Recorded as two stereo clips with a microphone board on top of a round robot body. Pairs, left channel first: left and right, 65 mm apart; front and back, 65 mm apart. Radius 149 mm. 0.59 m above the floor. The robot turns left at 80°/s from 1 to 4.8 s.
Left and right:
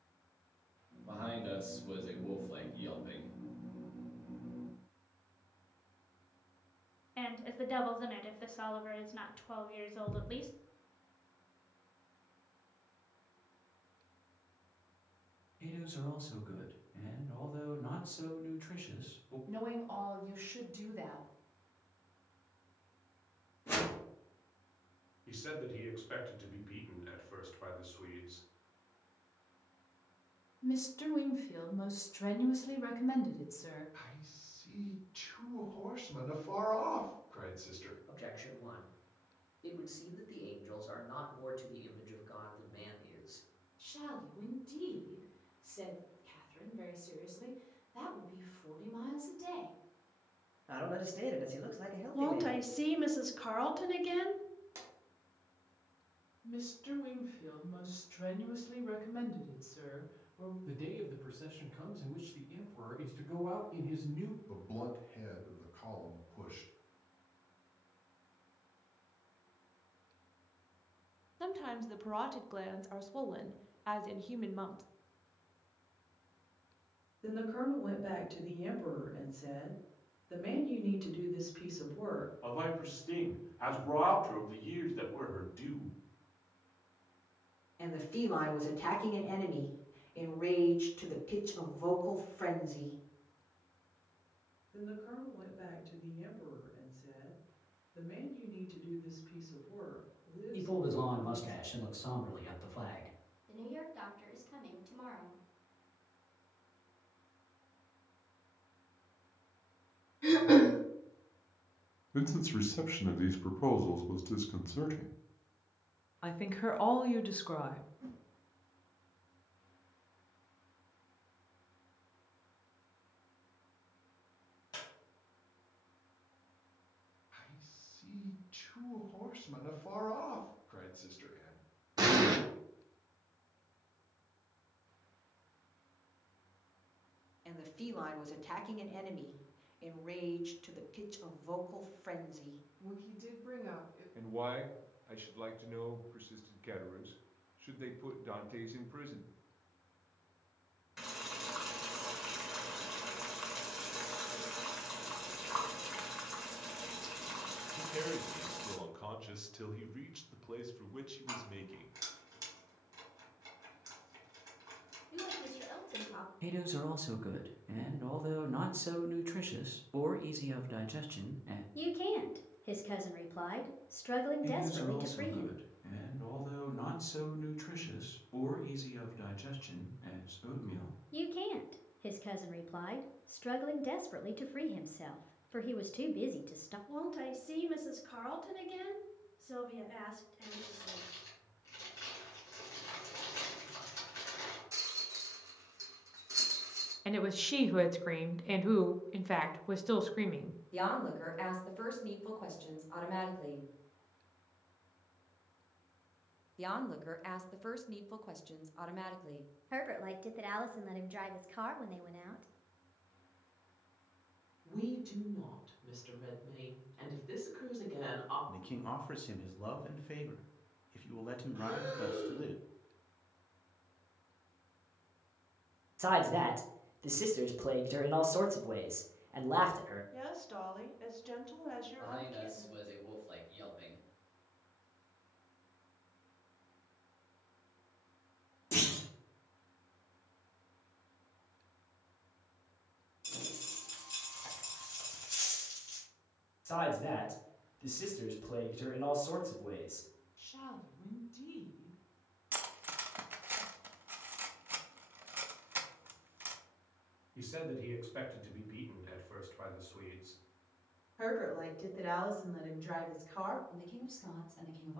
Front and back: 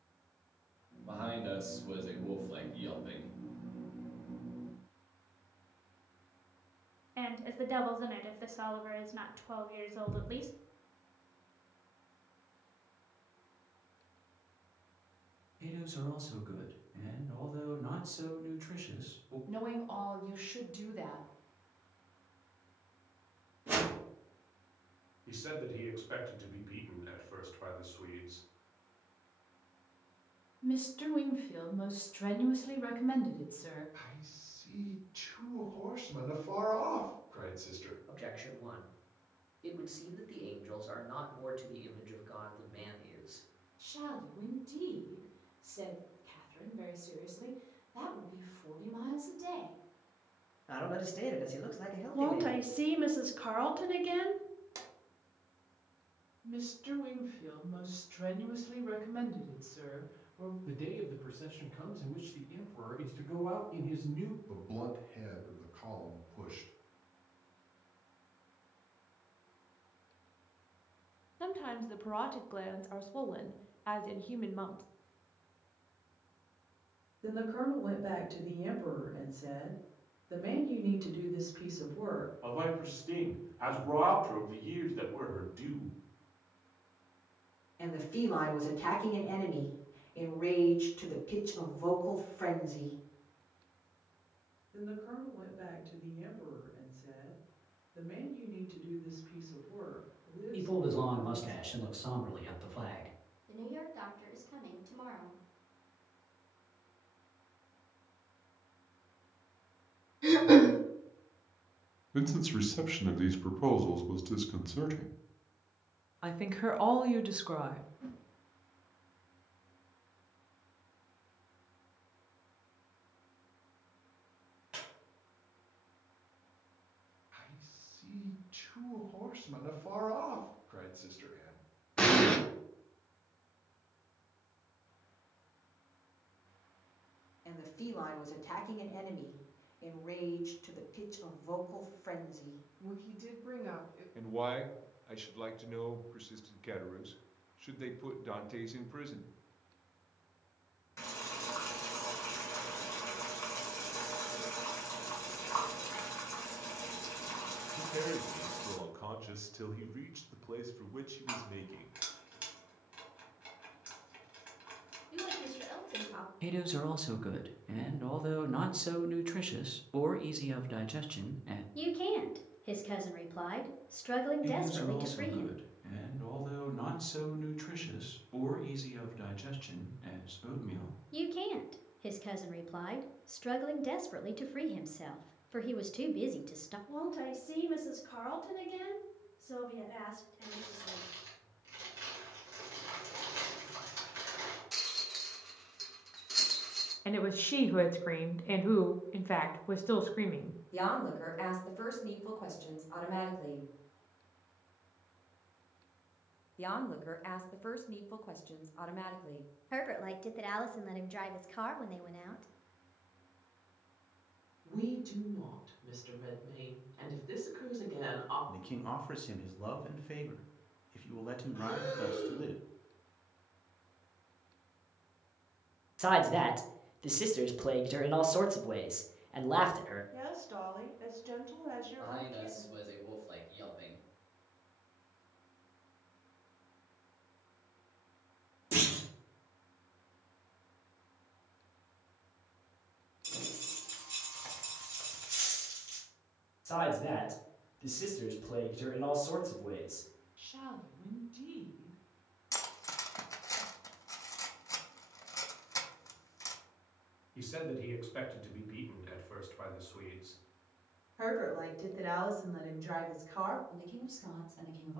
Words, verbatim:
Behind us was a wolf like yelping. And if the devil's in it, if this Oliver is not twelve years old at least. Potatoes are also good, and although not so nutritious... Oh. Knowing all, you should do that. He said that he expected to be beaten at first by the Swedes. Mister Wingfield most strenuously recommended it, sir. I see two horsemen afar off, cried Sister. Objection one. It would seem that the angels are not more to the image of God than man is. Shall you indeed? Said Catherine very seriously. That will be forty miles a day. I don't understand it, as he looks like a healthy man. Won't I see Missus Carleton again? Mister Wingfield most strenuously recommended it, sir. Or the day of the procession comes in which the Emperor is to go out in his new... The blunt head of the column pushed. Sometimes the parotid glands are swollen, as in human mumps. Then the colonel went back to the Emperor and said, the man you need to do this piece of work... A viper's sting has brought out her of the years that were her due. And the feline was attacking an enemy, enraged to the pitch of vocal frenzy. Then the colonel went back to the Emperor and said, the man you need to do this piece of work lives... He pulled his long mustache and looked somberly up the flag. The New York doctor is coming tomorrow. Vincent's reception of these proposals was disconcerting. I think her all you describe. I see two horsemen afar off, cried Sister Anne. And the feline was attacking an enemy, enraged to the pitch of vocal frenzy. Well, he did bring up... It... And why, I should like to know, persisted Caterus, should they put Dantes in prison? Pericles was still unconscious till he reached the place for which he was making. You like Mister Elton, Pop? Potatoes are also good, and although not so nutritious or easy of digestion... And you can't, his cousin replied, struggling desperately to free him. Good, and although not so nutritious or easy of digestion as oatmeal... You can't, his cousin replied, struggling desperately to free himself, for he was too busy to stop. Won't I see Missus Carleton again? Sylvia asked anxiously. And it was she who had screamed, and who, in fact, was still screaming. The onlooker asked the first needful questions automatically. The onlooker asked the first needful questions automatically. Herbert liked it that Allison let him drive his car when they went out. We do not, Mister Redmayne, and if this occurs again, I'll... The king offers him his love and favor, if you will let him ride with us to live. Besides that, the sisters plagued her in all sorts of ways, and laughed at her. Yes, Dolly, as gentle as your own kitten. Behind us was a wolf like yelping. Besides that, the sisters plagued her in all sorts of ways. Shall you indeed? He said that he expected to be beaten at first by the Swedes. Herbert liked it that Allison let him drive his car. When the King of Scots and the King of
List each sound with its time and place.
1.1 s a man speaking: 120° right, 1.7 m; by 3.3 s 60° left, 1.7 m
7.2 s a woman speaking: 155° left, 0.8 m
10.1 s a thud: 130° left, 0.9 m
15.6 s a man speaking: 150° left, 1.5 m
19.5 s a woman speaking: 120° right, 1.3 m
23.7 s a whoosh: 130° left, 1.9 m
25.3 s a man speaking: 170° left, 1.7 m
30.6 s a woman speaking: 60° left, 0.9 m
33.9 s a man speaking: 170° left, 2 m
38.1 s a man speaking: 100° left, 1.3 m
43.8 s a woman speaking: 170° left, 1.9 m
50.7 s a man speaking: 60° right, 1.1 m
52.1 s a woman speaking: 175° left, 0.8 m
54.8 s a drawer: 140° right, 0.5 m
56.4 s a woman speaking: 130° left, 1.3 m
60.6 s a man speaking: 135° right, 1.6 m
64.5 s a man speaking: 125° left, 1.4 m
71.4 s a woman speaking: 10° right, 0.6 m
77.2 s a woman speaking: straight behind, 1.9 m
82.4 s a man speaking: 135° left, 2 m
87.8 s a woman speaking: 40° left, 1.7 m
94.7 s a woman speaking: 120° left, 2 m
100.5 s a man speaking: 100° left, 1.8 m
103.5 s a woman speaking: 175° right, 1.9 m
110.2 s throat clearing: 145° left, 1.0 m
112.1 s a man speaking: 90° left, 0.6 m
116.2 s a woman speaking: 125° left, 0.6 m
118.0 s a whoosh: 110° right, 1.1 m
124.7 s a squeak: 100° left, 0.5 m
127.3 s a man speaking: 140° left, 1.0 m
132.0 s an explosion: 75° right, 0.7 m
137.4 s a woman speaking: straight ahead, 0.9 m
142.8 s a woman speaking: 140° right, 0.8 m
144.2 s a man speaking: 105° right, 0.7 m
151.0 s boiling: 5° right, 1.4 m
157.8 s a man speaking: 165° right, 0.7 m
161.3 s keys jangling: 115° right, 1.4 m
165.1 s a woman speaking: 115° left, 1.1 m
166.4 s a man speaking: 115° right, 0.7 m
171.8 s a woman speaking: 55° left, 1.0 m
174.4 s a man speaking: 80° left, 1.2 m
181.1 s a woman speaking: 65° left, 0.6 m
186.9 s a woman speaking: 20° left, 1.1 m
190.4 s crumpling: 130° left, 1.6 m
194.7 s a rattle: 95° right, 0.9 m
197.1 s a woman speaking: 5° right, 0.6 m
200.7 s a woman speaking: 25° left, 1.5 m
206.6 s a woman speaking: 5° left, 0.6 m
209.7 s a woman speaking: 55° right, 0.7 m
214.7 s a woman speaking: 170° right, 1.7 m
218.5 s a man speaking: 45° left, 0.6 m
221.6 s breathing: 45° right, 1.1 m
226.0 s a man speaking: 110° right, 0.8 m
230.1 s a woman speaking: 170° left, 1.1 m
232.0 s a man speaking: 160° right, 2 m
238.7 s a clunk: 135° left, 2 m
243.2 s a dropped coin: 135° left, 2 m
246.7 s a man speaking: 40° left, 1.8 m
250.4 s a woman speaking: 120° left, 1.0 m
252.5 s cutlery clinking: 35° right, 0.5 m
257.4 s a man speaking: 95° right, 1.7 m
261.2 s a woman speaking: 160° left, 2 m
263.7 s a woman speaking: 165° left, 2 m